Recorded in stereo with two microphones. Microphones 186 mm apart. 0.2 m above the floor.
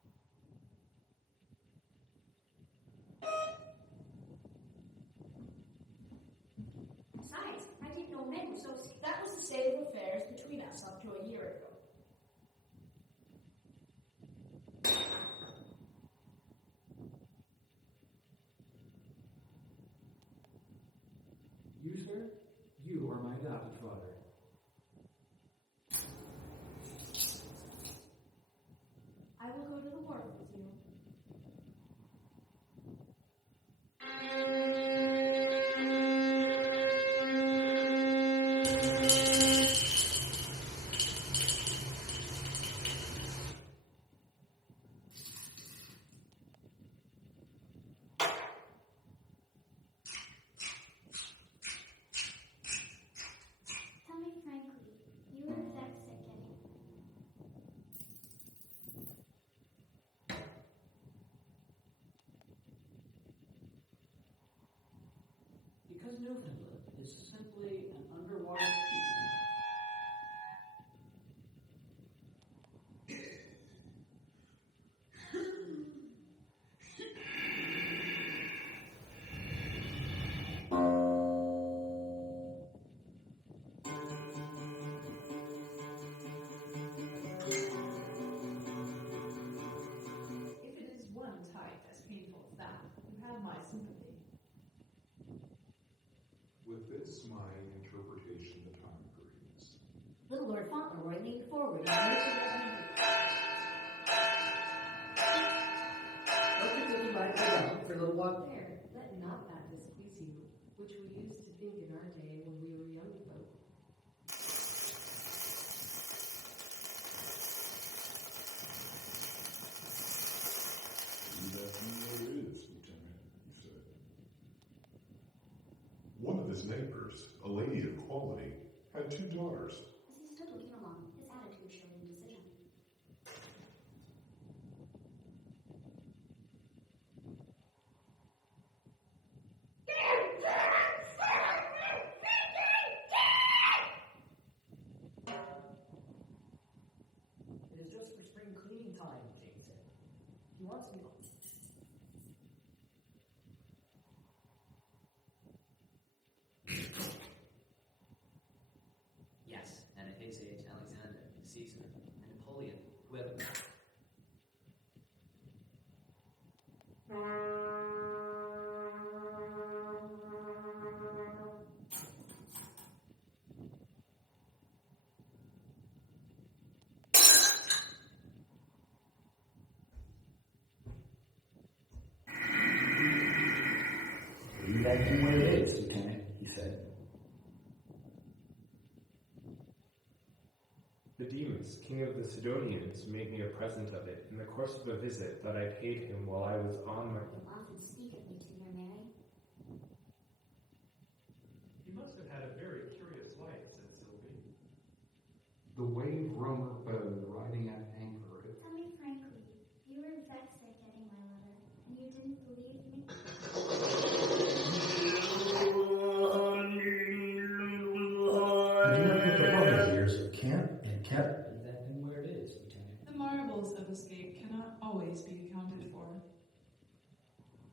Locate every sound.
3.2 s a doorbell: 30° left (ahead or behind), 1.8 m
5.3 s footsteps: 80° left, 1.5 m; by 8.0 s 10° right (ahead or behind), 1.0 m
7.2 s a woman speaking: 15° left (ahead or behind), 1.8 m
9.0 s a woman speaking: 35° left (ahead or behind), 1.2 m
14.8 s hammering: 60° left (ahead or behind), 1.6 m
21.8 s a man speaking: 30° right (ahead or behind), 1.6 m
25.9 s a crack: 30° left (ahead or behind), 1.7 m
29.4 s a woman speaking: 20° left (ahead or behind), 1.2 m
34.0 s a violin: 10° left (ahead or behind), 1.5 m
38.6 s a bell: 25° left (ahead or behind), 1.7 m
45.1 s a crack: 25° left (ahead or behind), 1.4 m
48.2 s a clap: 5° left (ahead or behind), 1.7 m
50.0 s chewing: 50° left (ahead or behind), 1.2 m
54.0 s a woman speaking: 5° left (ahead or behind), 1.3 m
55.5 s a guitar: 60° left (ahead or behind), 1.1 m
57.9 s keys jangling: 40° right (ahead or behind), 0.8 m
60.3 s a thud: 75° left (ahead or behind), 0.7 m
65.9 s a man speaking: 30° right (ahead or behind), 1.5 m
68.5 s a trumpet: 35° left (ahead or behind), 1.1 m
73.1 s a gasp: 45° right (ahead or behind), 1.3 m
77.2 s breathing: 5° right (ahead or behind), 0.9 m
80.7 s a guitar: 45° left (ahead or behind), 1.2 m
83.8 s a guitar: 30° left (ahead or behind), 0.8 m
90.6 s a woman speaking: 20° right (ahead or behind), 1.3 m
96.6 s a man speaking: 45° left (ahead or behind), 1.8 m
100.3 s a woman speaking: 40° left (ahead or behind), 1.2 m
101.8 s a bell: 55° left (ahead or behind), 1.3 m
106.6 s a man speaking: 25° left (ahead or behind), 1.9 m
108.4 s a woman speaking: 30° right (ahead or behind), 1.8 m
114.3 s frying: 20° right (ahead or behind), 0.7 m
121.2 s a man speaking: 15° right (ahead or behind), 1.1 m
126.2 s a man speaking: 20° right (ahead or behind), 1.2 m
130.1 s a woman speaking: 5° left (ahead or behind), 2.0 m
133.2 s a dropped coin: 75° left (ahead or behind), 1.5 m
139.9 s a scream: 30° right (ahead or behind), 1.1 m
145.3 s a snare drum: 40° left (ahead or behind), 0.7 m
147.7 s a man speaking: 10° left (ahead or behind), 1.1 m
151.2 s keys jangling: 55° left (ahead or behind), 1.6 m
156.7 s tearing paper: 10° right (ahead or behind), 1.2 m
159.5 s a man speaking: centre (ahead or behind), 1.0 m
163.4 s a camera shutter: 65° left (ahead or behind), 0.6 m
167.1 s a trumpet: 10° right (ahead or behind), 1.3 m
171.9 s cutlery clinking: 35° left (ahead or behind), 1.0 m
177.1 s breaking glass: 55° right (ahead or behind), 0.8 m
179.9 s a whoosh: 70° left (ahead or behind), 1.7 m
182.3 s breathing: 15° left (ahead or behind), 1.2 m
184.6 s a man speaking: 15° right (ahead or behind), 1.0 m
191.2 s a man speaking: 25° right (ahead or behind), 2.0 m
197.3 s a woman speaking: 25° left (ahead or behind), 1.2 m
201.8 s a man speaking: 10° left (ahead or behind), 1.4 m
205.8 s a man speaking: 5° left (ahead or behind), 1.4 m
208.6 s a woman speaking: 10° left (ahead or behind), 1.5 m
213.1 s a drill: 5° right (ahead or behind), 1.2 m
214.7 s singing: 45° right (ahead or behind), 1.3 m
218.8 s a man speaking: 25° right (ahead or behind), 1.0 m
221.4 s a man speaking: 35° right (ahead or behind), 1.7 m
223.1 s a woman speaking: centre (ahead or behind), 1.3 m